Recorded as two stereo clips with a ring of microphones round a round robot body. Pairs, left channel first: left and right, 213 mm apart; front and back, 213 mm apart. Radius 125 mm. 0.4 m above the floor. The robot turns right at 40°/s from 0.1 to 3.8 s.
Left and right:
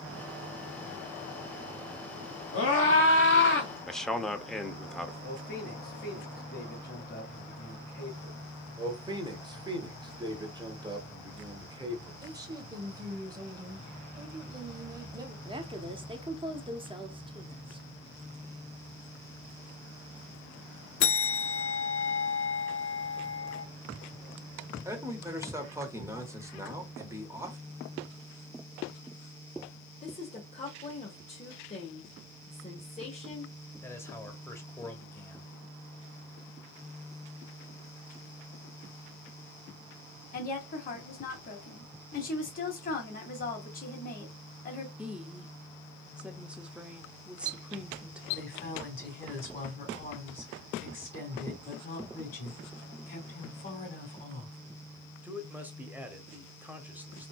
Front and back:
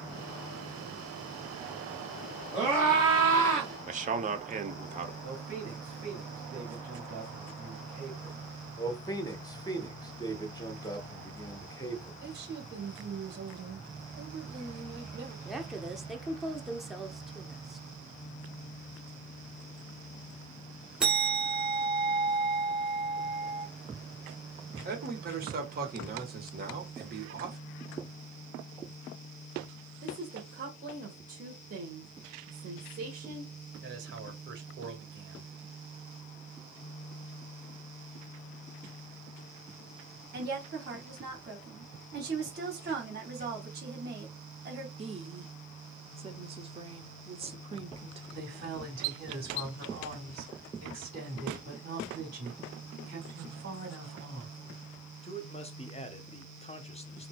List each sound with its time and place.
2.5 s a scream: 90° left, 2 m; by 3.7 s 135° left, 2 m
3.9 s a man speaking: 175° left, 0.9 m
5.2 s a man speaking: 130° left, 2.5 m
8.8 s a man speaking: 50° right, 1.2 m
12.2 s a woman speaking: 160° right, 1.9 m
15.4 s a woman speaking: 95° right, 1.0 m
21.0 s a bell: 95° left, 0.6 m
24.9 s a man speaking: 160° right, 1.7 m
30.0 s a woman speaking: 140° left, 1.5 m
33.8 s a man speaking: 165° left, 1.7 m
40.3 s a woman speaking: 135° left, 2.5 m
45.0 s a woman speaking: 170° right, 0.9 m
48.3 s a woman speaking: 135° left, 3 m
55.2 s a man speaking: 15° right, 0.9 m